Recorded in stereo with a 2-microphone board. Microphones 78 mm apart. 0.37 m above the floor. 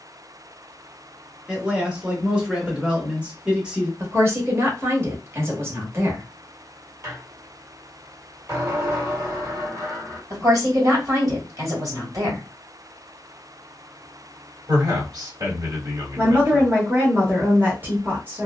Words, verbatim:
At last, like most rapid developments, it exceeded. Of course, he could not find it, as it was not there. Of course, he could not find it, as it was not there. Perhaps, admitted the young inventor. My mother and my grandmother owned that teapot, sir.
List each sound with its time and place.
1.5 s a man speaking: 10° right (ahead or behind), 0.9 m
4.0 s a woman speaking: 35° right (ahead or behind), 1.0 m
7.0 s a squeak: 40° right (ahead or behind), 1.5 m
10.3 s a woman speaking: 45° right (ahead or behind), 1.8 m
14.7 s a man speaking: 55° right (ahead or behind), 1.5 m
16.2 s a woman speaking: 25° right (ahead or behind), 0.9 m